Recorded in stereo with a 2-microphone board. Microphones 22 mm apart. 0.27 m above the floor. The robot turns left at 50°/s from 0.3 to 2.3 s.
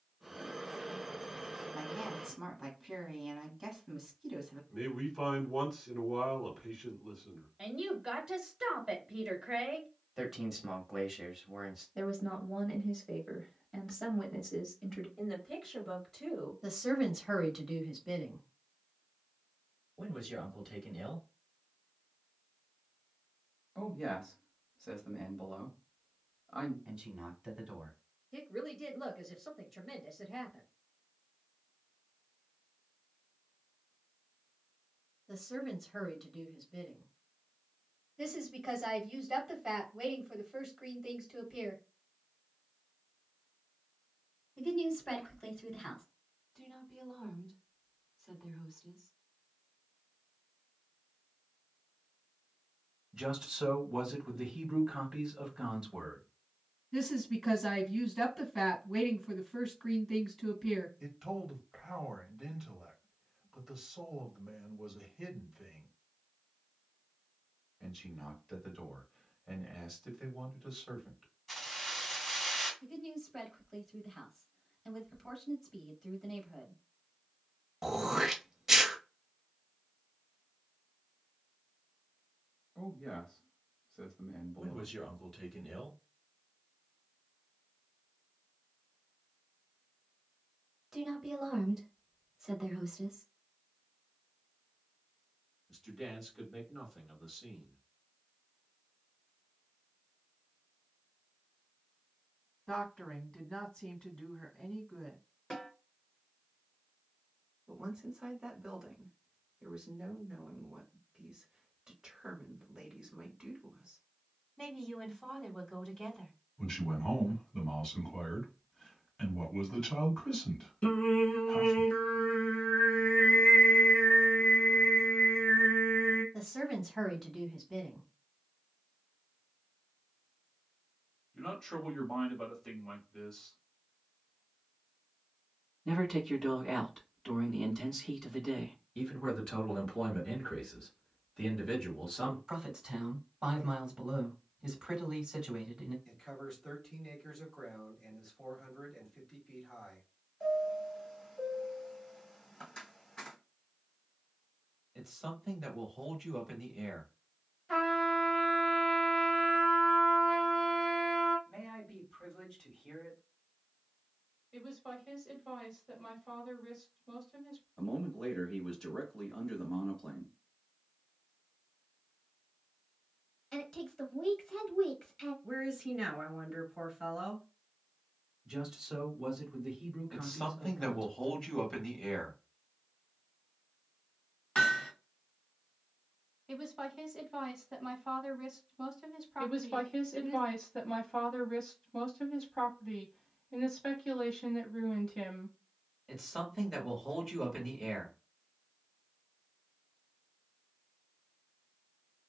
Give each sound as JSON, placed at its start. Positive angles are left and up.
{"t": 1.7, "sound": "a woman speaking", "side_deg": 20, "distance_m": 1.6}
{"t": 4.7, "sound": "a man speaking", "side_deg": 10, "distance_m": 1.6}
{"t": 7.6, "sound": "a woman speaking", "side_deg": -35, "distance_m": 1.2}
{"t": 10.2, "sound": "a man speaking", "side_deg": -15, "distance_m": 0.9}
{"t": 11.9, "sound": "a woman speaking", "side_deg": 25, "distance_m": 1.3}
{"t": 15.2, "sound": "a woman speaking", "side_deg": 15, "distance_m": 1.2}
{"t": 16.6, "sound": "a woman speaking", "side_deg": -15, "distance_m": 1.0}
{"t": 20.0, "sound": "a man speaking", "side_deg": 25, "distance_m": 1.9}
{"t": 23.8, "sound": "a man speaking", "side_deg": 25, "distance_m": 1.1}
{"t": 26.9, "sound": "a man speaking", "side_deg": -35, "distance_m": 1.2}
{"t": 28.3, "sound": "a woman speaking", "side_deg": 5, "distance_m": 0.9}
{"t": 35.3, "sound": "a woman speaking", "side_deg": 5, "distance_m": 1.0}
{"t": 38.2, "sound": "a woman speaking", "side_deg": -20, "distance_m": 1.4}
{"t": 44.6, "sound": "a woman speaking", "side_deg": 40, "distance_m": 1.7}
{"t": 46.5, "sound": "a woman speaking", "side_deg": 15, "distance_m": 1.6}
{"t": 53.1, "sound": "a man speaking", "side_deg": -20, "distance_m": 1.2}
{"t": 56.9, "sound": "a woman speaking", "side_deg": 10, "distance_m": 1.9}
{"t": 61.0, "sound": "a man speaking", "side_deg": -20, "distance_m": 1.4}
{"t": 67.8, "sound": "a man speaking", "side_deg": 15, "distance_m": 1.6}
{"t": 71.5, "sound": "keys jangling", "side_deg": 15, "distance_m": 1.6}
{"t": 72.8, "sound": "a woman speaking", "side_deg": 10, "distance_m": 1.1}
{"t": 77.8, "sound": "throat clearing", "side_deg": -20, "distance_m": 0.6}
{"t": 82.8, "sound": "a man speaking", "side_deg": 20, "distance_m": 1.0}
{"t": 84.6, "sound": "a man speaking", "side_deg": 15, "distance_m": 1.2}
{"t": 90.9, "sound": "a woman speaking", "side_deg": -15, "distance_m": 0.9}
{"t": 95.7, "sound": "a man speaking", "side_deg": 10, "distance_m": 1.4}
{"t": 102.7, "sound": "a woman speaking", "side_deg": 40, "distance_m": 2.0}
{"t": 105.5, "sound": "a snare drum", "side_deg": 40, "distance_m": 1.6}
{"t": 107.7, "sound": "a woman speaking", "side_deg": -25, "distance_m": 1.0}
{"t": 114.6, "sound": "a woman speaking", "side_deg": 35, "distance_m": 2.0}
{"t": 116.6, "sound": "a man speaking", "side_deg": 30, "distance_m": 1.9}
{"t": 120.8, "sound": "singing", "side_deg": 70, "distance_m": 0.9}
{"t": 126.3, "sound": "a woman speaking", "side_deg": 10, "distance_m": 2.0}
{"t": 131.3, "sound": "a man speaking", "side_deg": 20, "distance_m": 1.0}
{"t": 135.8, "sound": "a man speaking", "side_deg": 15, "distance_m": 1.3}
{"t": 138.9, "sound": "a man speaking", "side_deg": 40, "distance_m": 2.0}
{"t": 142.5, "sound": "a man speaking", "side_deg": -30, "distance_m": 1.2}
{"t": 146.1, "sound": "a man speaking", "side_deg": 20, "distance_m": 1.8}
{"t": 150.4, "sound": "a chime", "side_deg": 35, "distance_m": 2.0}
{"t": 154.9, "sound": "a man speaking", "side_deg": -10, "distance_m": 1.0}
{"t": 157.7, "sound": "a trumpet", "side_deg": 15, "distance_m": 1.5}
{"t": 161.5, "sound": "a man speaking", "side_deg": 35, "distance_m": 1.8}
{"t": 164.5, "sound": "a woman speaking", "side_deg": 5, "distance_m": 1.4}
{"t": 167.8, "sound": "a man speaking", "side_deg": 15, "distance_m": 1.2}
{"t": 173.5, "sound": "a woman speaking", "side_deg": 30, "distance_m": 1.1}
{"t": 175.4, "sound": "a woman speaking", "side_deg": -25, "distance_m": 1.6}
{"t": 178.4, "sound": "a man speaking", "side_deg": -20, "distance_m": 1.1}
{"t": 180.1, "sound": "a man speaking", "side_deg": 30, "distance_m": 1.0}
{"t": 184.6, "sound": "hammering", "side_deg": 45, "distance_m": 1.8}
{"t": 186.5, "sound": "a woman speaking", "side_deg": -10, "distance_m": 1.4}
{"t": 189.4, "sound": "a woman speaking", "side_deg": 25, "distance_m": 1.3}
{"t": 196.1, "sound": "a man speaking", "side_deg": 5, "distance_m": 1.7}